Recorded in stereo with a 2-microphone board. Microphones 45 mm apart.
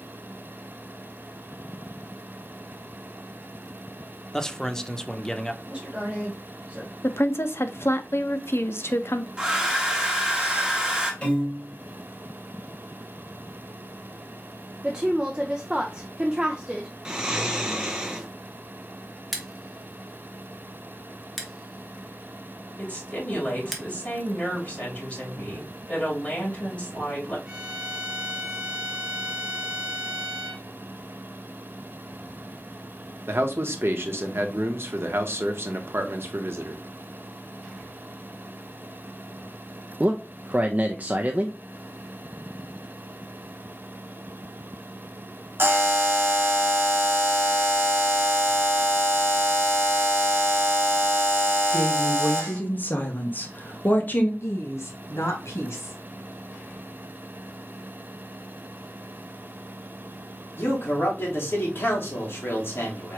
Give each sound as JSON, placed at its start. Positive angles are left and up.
{"t": 4.3, "sound": "a man speaking", "side_deg": 10, "distance_m": 0.6}
{"t": 5.6, "sound": "a man speaking", "side_deg": -30, "distance_m": 2.0}
{"t": 7.0, "sound": "a woman speaking", "side_deg": 65, "distance_m": 0.6}
{"t": 9.4, "sound": "a hair dryer", "side_deg": -15, "distance_m": 1.0}
{"t": 11.2, "sound": "a piano", "side_deg": 25, "distance_m": 3.5}
{"t": 14.8, "sound": "a woman speaking", "side_deg": -20, "distance_m": 0.7}
{"t": 17.1, "sound": "snoring", "side_deg": -15, "distance_m": 0.9}
{"t": 19.3, "sound": "scissors", "side_deg": 0, "distance_m": 1.1}
{"t": 22.8, "sound": "a woman speaking", "side_deg": 30, "distance_m": 3.5}
{"t": 27.5, "sound": "a violin", "side_deg": -25, "distance_m": 1.2}
{"t": 33.3, "sound": "a man speaking", "side_deg": -60, "distance_m": 0.9}
{"t": 40.0, "sound": "a man speaking", "side_deg": -35, "distance_m": 0.5}
{"t": 45.6, "sound": "a buzzer", "side_deg": -55, "distance_m": 1.1}
{"t": 51.7, "sound": "a woman speaking", "side_deg": 40, "distance_m": 1.3}
{"t": 54.4, "sound": "a woman speaking", "side_deg": 85, "distance_m": 2.0}
{"t": 60.6, "sound": "a man speaking", "side_deg": 55, "distance_m": 2.5}